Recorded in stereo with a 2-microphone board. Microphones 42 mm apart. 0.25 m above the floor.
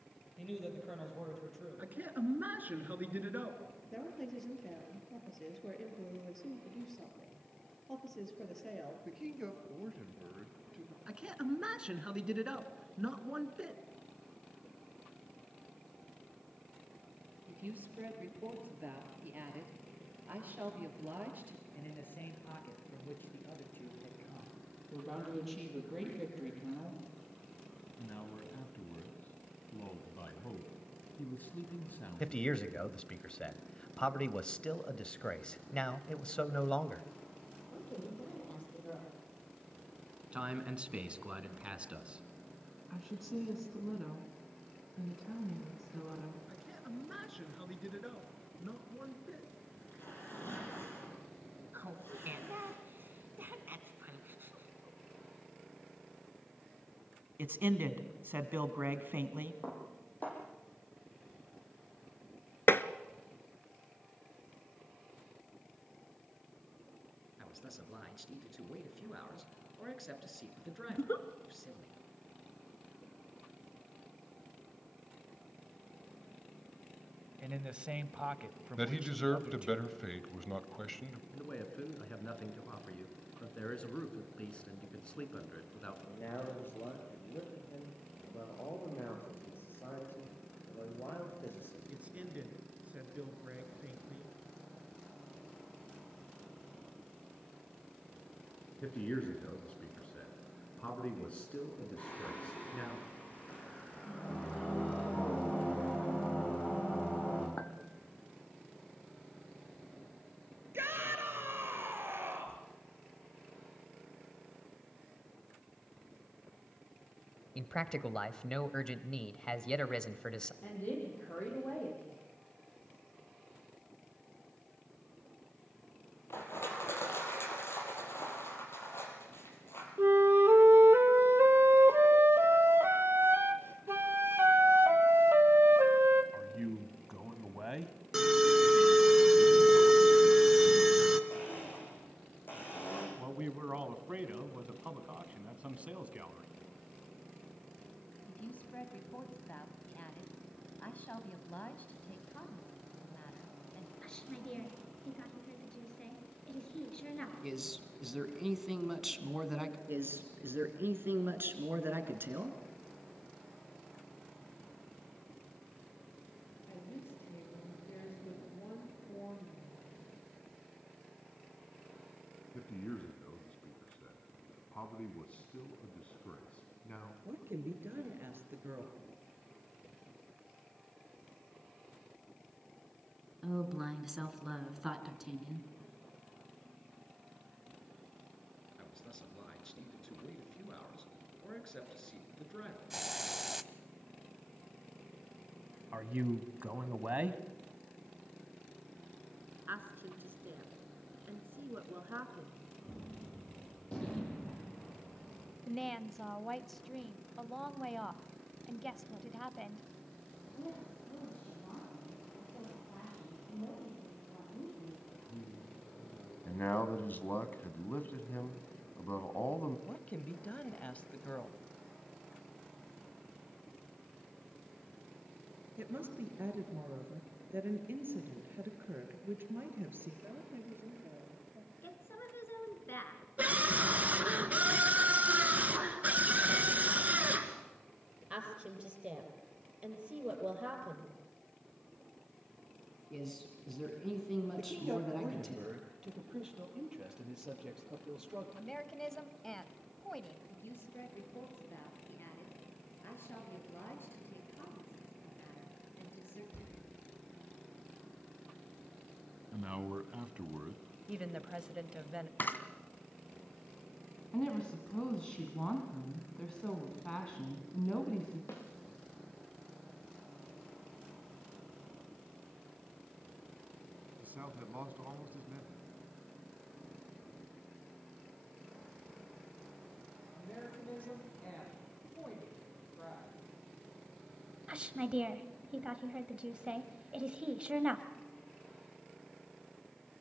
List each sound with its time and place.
0.4 s a man speaking: centre (ahead or behind), 7.5 m
1.8 s a man speaking: 45° right (ahead or behind), 4 m
3.9 s a woman speaking: 5° left (ahead or behind), 4.5 m
9.1 s a man speaking: 5° right (ahead or behind), 4 m
11.1 s a man speaking: 20° right (ahead or behind), 2.5 m
17.5 s a woman speaking: 45° right (ahead or behind), 5.5 m
21.7 s a man speaking: 55° left (ahead or behind), 4 m
24.9 s a woman speaking: centre (ahead or behind), 6.5 m
28.0 s a man speaking: 45° left (ahead or behind), 1.7 m
32.2 s a man speaking: 25° left (ahead or behind), 1.0 m
37.7 s a woman speaking: 40° left (ahead or behind), 9.5 m
40.3 s a man speaking: 25° right (ahead or behind), 2.5 m
42.9 s a woman speaking: 5° right (ahead or behind), 3 m
46.5 s a man speaking: 10° right (ahead or behind), 3 m
49.8 s tearing paper: 60° left (ahead or behind), 9.5 m
51.7 s laughter: 60° right (ahead or behind), 3 m
57.4 s a man speaking: 55° right (ahead or behind), 2 m
59.6 s dishes clattering: 45° left (ahead or behind), 8 m
62.7 s tapping: 65° left (ahead or behind), 1.1 m
67.4 s a man speaking: 5° left (ahead or behind), 3.5 m
70.9 s a giggle: 70° left (ahead or behind), 1.6 m
77.4 s a man speaking: 25° right (ahead or behind), 1.0 m
78.8 s a man speaking: 5° left (ahead or behind), 1.3 m
81.3 s a man speaking: 30° left (ahead or behind), 2.5 m
86.1 s a man speaking: 55° left (ahead or behind), 6 m
91.9 s a man speaking: 40° right (ahead or behind), 4.5 m
98.8 s a man speaking: 25° left (ahead or behind), 3 m
102.0 s singing: 45° left (ahead or behind), 8 m
107.6 s a clink: 35° left (ahead or behind), 1.4 m
110.7 s a shout: 70° right (ahead or behind), 5.5 m
117.5 s a man speaking: 20° left (ahead or behind), 0.9 m
120.6 s a woman speaking: 50° left (ahead or behind), 9 m
126.3 s crushing: 85° left, 4.5 m
130.0 s a flute: 65° right (ahead or behind), 1.6 m
136.3 s a man speaking: 15° right (ahead or behind), 1.5 m
138.1 s an alarm: 15° right (ahead or behind), 2.5 m
141.3 s a blender: 60° left (ahead or behind), 8.5 m
143.2 s a man speaking: 30° right (ahead or behind), 2 m
148.3 s a woman speaking: 40° left (ahead or behind), 1.7 m
154.0 s a woman speaking: 15° left (ahead or behind), 4.5 m
157.4 s a man speaking: 10° right (ahead or behind), 2.5 m
159.9 s a man speaking: 70° right (ahead or behind), 3 m
166.7 s a woman speaking: 75° left (ahead or behind), 6.5 m
172.5 s a man speaking: 35° left (ahead or behind), 1.8 m
177.2 s a woman speaking: 65° right (ahead or behind), 4.5 m
183.4 s a woman speaking: 5° right (ahead or behind), 3 m
188.8 s a man speaking: 20° left (ahead or behind), 4.5 m
192.9 s a hiss: 10° right (ahead or behind), 1.1 m
195.9 s a man speaking: 40° right (ahead or behind), 1.5 m
199.7 s a woman speaking: 55° right (ahead or behind), 3 m
202.8 s a gunshot: 30° left (ahead or behind), 8.5 m
205.7 s a woman speaking: centre (ahead or behind), 1.0 m
210.6 s a woman speaking: 60° left (ahead or behind), 9.5 m
215.1 s a man speaking: 70° left (ahead or behind), 8.5 m
216.4 s a man speaking: 50° left (ahead or behind), 1.8 m
219.9 s a woman speaking: 35° left (ahead or behind), 1.2 m
225.8 s a woman speaking: 55° right (ahead or behind), 3.5 m
230.2 s a woman speaking: 70° right (ahead or behind), 5.5 m
231.8 s a woman speaking: 70° left (ahead or behind), 3.5 m
233.4 s a scream: 40° right (ahead or behind), 3.5 m
238.3 s a woman speaking: 30° right (ahead or behind), 6.5 m
243.1 s a man speaking: 10° left (ahead or behind), 3 m
244.6 s a man speaking: 20° right (ahead or behind), 5.5 m
248.6 s a woman speaking: 15° left (ahead or behind), 1.1 m
250.5 s a woman speaking: 65° left (ahead or behind), 6 m
256.5 s a door slam: 70° left (ahead or behind), 7.5 m
259.5 s a man speaking: 35° right (ahead or behind), 1.5 m
261.1 s a woman speaking: 20° right (ahead or behind), 1.0 m
262.4 s a camera shutter: 45° left (ahead or behind), 2 m
264.3 s a woman speaking: 25° left (ahead or behind), 2.5 m
268.5 s a snare drum: 75° left (ahead or behind), 6.5 m
274.2 s a man speaking: 40° right (ahead or behind), 2.0 m
280.3 s a woman speaking: 40° left (ahead or behind), 9.5 m
284.7 s a woman speaking: 30° right (ahead or behind), 1.3 m